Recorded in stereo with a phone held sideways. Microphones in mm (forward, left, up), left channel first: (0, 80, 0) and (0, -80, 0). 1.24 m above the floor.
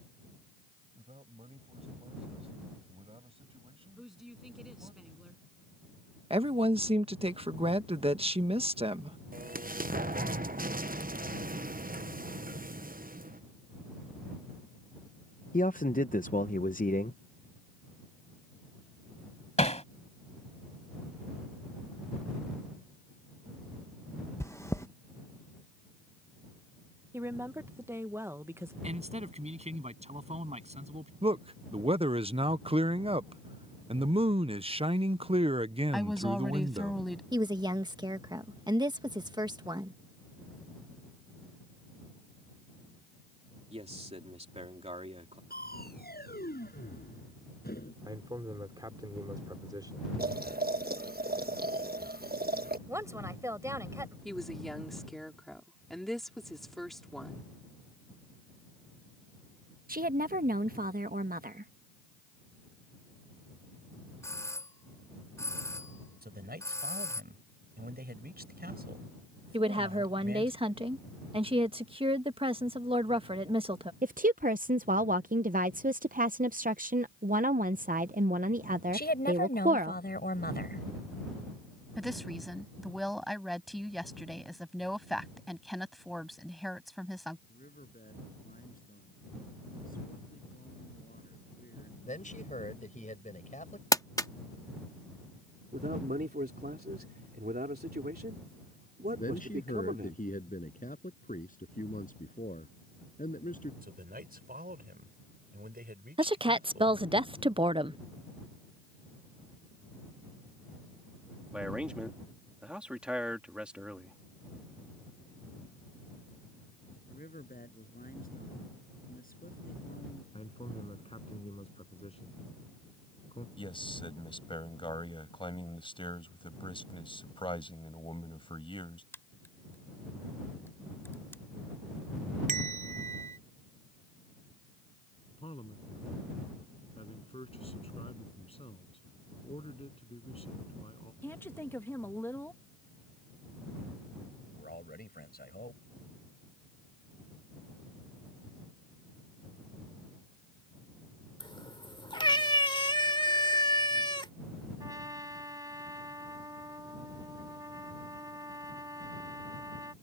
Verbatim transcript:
Without money for supplies, without a situation? Whose do you think it is, Spangler? Everyone seemed to take for granted that she missed him. He often did this while he was eating. He remembered the day well because... And instead of communicating by telephone like sensible people... Look, the weather is now clearing up, and the moon is shining clear again I was through already the window. Thoroughly... He was a young scarecrow, and this was his first one. Yes, said Miss Berengaria. I informed them of Captain Nemo's proposition. Once when I fell down and cut... He was a young scarecrow, and this was his first one. She had never known father or mother. So the knights followed him, and when they had reached the castle... He would have her one day's hunting, and she had secured the presence of Lord Rufford at Mistletoe. If two persons while walking divide so as to pass an obstruction, one on one side and one on the other, she had never known quarrel. Father or mother. For this reason, the will I read to you yesterday is of no effect, and Kenneth Forbes inherits from his uncle. Riverbed, limestone, swiftly flowing water, clear. Then she heard that he had been a Catholic. Without money for his classes, and without a situation? What then she heard that he had been a Catholic priest a few months before, and that Mister So the knights followed him, and when they had reached... Such a cat spells death to boredom. By arrangement, the house retired to rest early. The riverbed was limestone, and the swiftly flowing... I informed him of Captain Nemo's proposition. Cool. Yes, said Miss Berengaria, climbing the stairs with a briskness surprising in a woman of her years. Parliament, having first subscribed it themselves, ordered it to be received by all. Can't you think of him a little? We're all ready, friends, I hope.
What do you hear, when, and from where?
0.9 s a man speaking: 45° right (ahead or behind); by 5.0 s 30° right (ahead or behind)
4.0 s a woman speaking: centre (ahead or behind)
6.3 s a woman speaking: 40° right (ahead or behind)
9.3 s an explosion: 65° right (ahead or behind)
15.5 s a man speaking: 60° left (ahead or behind)
19.6 s hammering: 45° left (ahead or behind)
24.4 s chewing: 20° left (ahead or behind)
27.1 s a woman speaking: 15° right (ahead or behind)
28.8 s a man speaking: 45° right (ahead or behind)
31.2 s a man speaking: 40° right (ahead or behind)
35.9 s a woman speaking: centre (ahead or behind)
37.3 s a woman speaking: 30° right (ahead or behind)
43.7 s a man speaking: 40° right (ahead or behind)
45.5 s crushing: 80° left
48.0 s a man speaking: 25° right (ahead or behind)
50.2 s boiling: 80° right
52.9 s a woman speaking: 15° right (ahead or behind)
54.2 s a woman speaking: centre (ahead or behind)
59.9 s a woman speaking: 70° right (ahead or behind)
64.2 s a doorbell: 20° left (ahead or behind)
66.2 s a man speaking: 85° right
69.5 s a woman speaking: 35° right (ahead or behind)
74.0 s a woman speaking: 60° right (ahead or behind)
78.9 s a woman speaking: 85° left
82.0 s a woman speaking: centre (ahead or behind)
87.5 s a man speaking: 65° left (ahead or behind)
92.0 s a man speaking: 55° left (ahead or behind)
93.9 s crumpling: 20° left (ahead or behind)
95.7 s a man speaking: 75° right (ahead or behind)
99.2 s a man speaking: 60° left (ahead or behind)
103.8 s a man speaking: 75° right (ahead or behind)
106.2 s a woman speaking: 35° right (ahead or behind)
111.5 s a man speaking: 10° right (ahead or behind)
117.1 s a man speaking: 65° left (ahead or behind)
120.3 s a man speaking: 40° left (ahead or behind)
123.6 s a man speaking: 35° left (ahead or behind)
129.1 s a crack: 15° left (ahead or behind)
132.5 s a bell: 55° right (ahead or behind)
135.4 s a man speaking: 40° left (ahead or behind)
141.2 s a woman speaking: 15° left (ahead or behind)
144.6 s a man speaking: 80° left
151.4 s a cat meowing: 30° left (ahead or behind)
154.8 s a trumpet: 20° right (ahead or behind)